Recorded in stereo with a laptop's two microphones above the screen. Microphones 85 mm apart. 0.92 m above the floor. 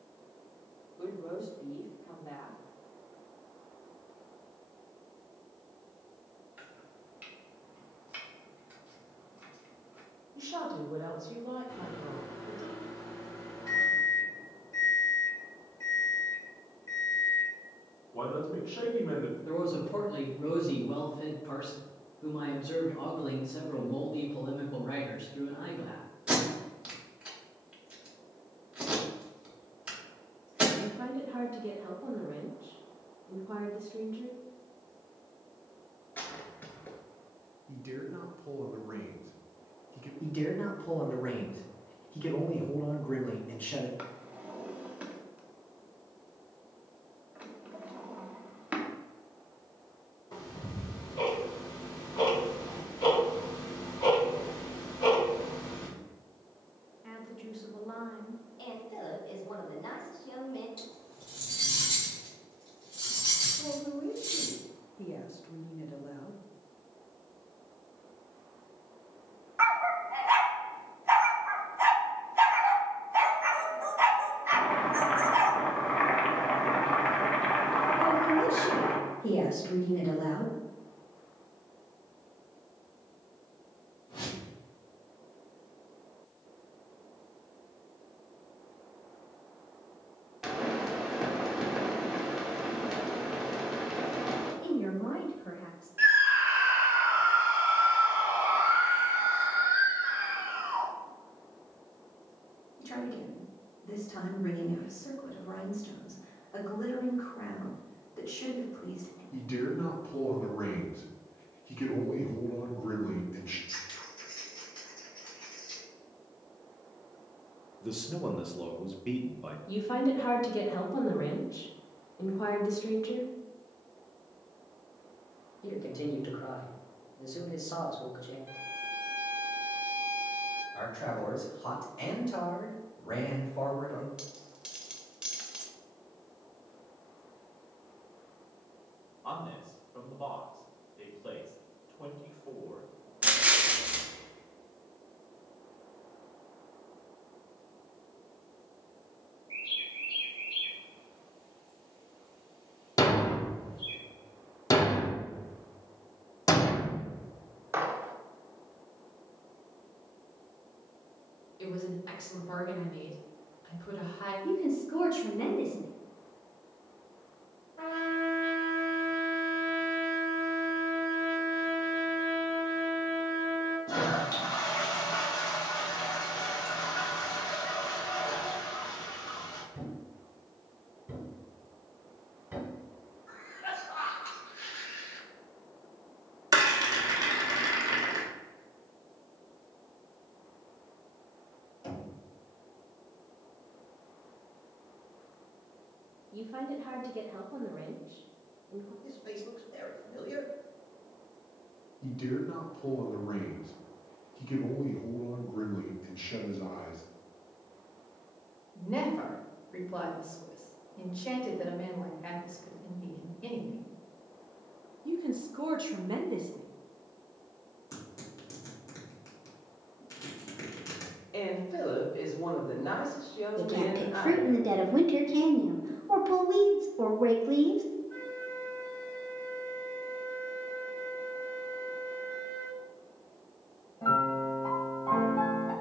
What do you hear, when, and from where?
1.0 s a woman speaking: 60° left (ahead or behind), 1.5 m
6.6 s chopping: 20° right (ahead or behind), 1.0 m
10.3 s a woman speaking: 45° right (ahead or behind), 0.9 m
11.7 s a microwave: 45° left (ahead or behind), 1.9 m
18.1 s a man speaking: 50° left (ahead or behind), 1.7 m
19.4 s a man speaking: 55° left (ahead or behind), 1.1 m
26.3 s tape being pulled: 15° right (ahead or behind), 1.0 m
30.8 s a woman speaking: 30° right (ahead or behind), 1.0 m
36.2 s footsteps: 25° left (ahead or behind), 1.0 m
37.7 s a man speaking: 30° right (ahead or behind), 0.8 m
40.2 s a man speaking: 20° left (ahead or behind), 1.7 m
44.0 s a drawer: 20° right (ahead or behind), 0.5 m
50.3 s ticking: 60° left (ahead or behind), 1.3 m
57.0 s a woman speaking: 5° right (ahead or behind), 1.3 m
58.6 s a woman speaking: 70° left (ahead or behind), 1.6 m
60.8 s cutlery clinking: 75° left (ahead or behind), 1.5 m
63.6 s a woman speaking: 30° left (ahead or behind), 0.8 m
69.6 s a dog barking: 30° right (ahead or behind), 0.6 m
74.5 s boiling: 10° left (ahead or behind), 0.7 m
78.0 s a woman speaking: 30° left (ahead or behind), 1.2 m
84.1 s a whoosh: 75° left (ahead or behind), 1.4 m
90.4 s a pop: 5° right (ahead or behind), 1.0 m
94.6 s a woman speaking: 65° left (ahead or behind), 1.2 m
96.0 s a scream: 25° right (ahead or behind), 1.3 m
102.8 s a woman speaking: 45° left (ahead or behind), 1.9 m
109.3 s a man speaking: 35° left (ahead or behind), 2.0 m
113.7 s scissors: 75° left (ahead or behind), 1.9 m
117.8 s a man speaking: 5° right (ahead or behind), 0.8 m
119.7 s a woman speaking: 45° left (ahead or behind), 1.1 m
125.6 s a man speaking: 45° left (ahead or behind), 0.9 m
128.5 s a violin: 30° right (ahead or behind), 0.5 m
130.7 s a man speaking: 65° left (ahead or behind), 1.9 m
134.2 s a dropped coin: 10° right (ahead or behind), 0.7 m
139.2 s a man speaking: 10° left (ahead or behind), 1.3 m
143.2 s an explosion: 15° right (ahead or behind), 0.6 m
149.5 s a bird: 65° left (ahead or behind), 1.8 m
153.0 s a thud: 45° left (ahead or behind), 0.6 m
157.7 s a gunshot: 30° right (ahead or behind), 0.5 m
161.6 s a woman speaking: 60° left (ahead or behind), 2.0 m
164.4 s a woman speaking: 55° left (ahead or behind), 1.8 m
167.8 s a trumpet: 65° left (ahead or behind), 1.5 m
173.9 s a toilet flushing: 50° left (ahead or behind), 0.7 m
179.8 s a thud: 25° right (ahead or behind), 1.4 m
183.3 s a cough: 30° left (ahead or behind), 1.9 m
186.5 s a rattle: 50° right (ahead or behind), 1.1 m
191.8 s knocking: 75° left (ahead or behind), 1.7 m
196.3 s a woman speaking: 40° right (ahead or behind), 0.7 m
199.0 s a man speaking: 60° left (ahead or behind), 1.3 m
202.0 s a man speaking: 70° left (ahead or behind), 1.4 m
208.8 s a woman speaking: 15° left (ahead or behind), 1.5 m
215.1 s a woman speaking: 70° right (ahead or behind), 0.6 m
217.9 s tearing paper: 40° left (ahead or behind), 1.4 m
221.3 s a woman speaking: 55° left (ahead or behind), 1.9 m
223.6 s a woman speaking: 45° right (ahead or behind), 0.9 m
228.1 s a flute: 25° left (ahead or behind), 0.8 m
234.0 s a piano: 60° left (ahead or behind), 1.4 m